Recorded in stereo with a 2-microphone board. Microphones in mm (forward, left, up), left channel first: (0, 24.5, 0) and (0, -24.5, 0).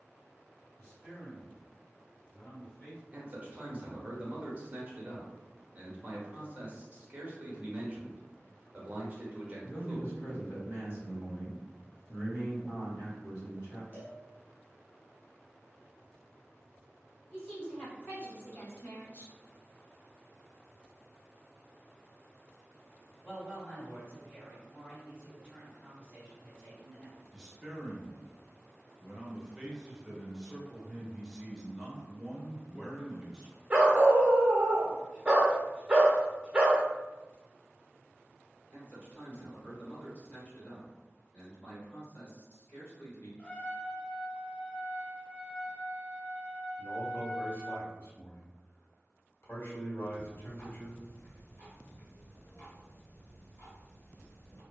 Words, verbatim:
At such times, however, the mother snatched it up, and by a process scarcely to be mentioned, obliged it to eject. Nobody was present at Mass in the morning, and remained on afterwards in the chapel. He seems to have a prejudice against marriage. Well, well, my lords and Perry, more uneasy the turn of conversation had taken than ever. Despairing, when on the faces that encircle him he sees not one wherein least. At such times, however, the mother snatched it up, and by a process scarcely to be. It all felt very flat this morning. Partially rise in temperature.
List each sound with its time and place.
0.8 s a man speaking: 20° left (ahead or behind), 1.7 m
3.1 s a man speaking: 30° right (ahead or behind), 0.8 m
9.6 s a man speaking: 50° left (ahead or behind), 1.1 m
13.9 s a cowbell: 30° right (ahead or behind), 1.1 m
17.3 s a woman speaking: 40° left (ahead or behind), 1.6 m
23.2 s a woman speaking: 25° left (ahead or behind), 1.4 m
27.3 s a man speaking: 5° right (ahead or behind), 0.7 m
33.7 s a dog barking: 20° right (ahead or behind), 0.6 m
38.7 s a man speaking: 30° left (ahead or behind), 1.4 m
43.4 s a trumpet: 25° left (ahead or behind), 0.5 m
46.8 s a man speaking: 55° left (ahead or behind), 1.3 m
50.2 s ticking: 80° left, 1.4 m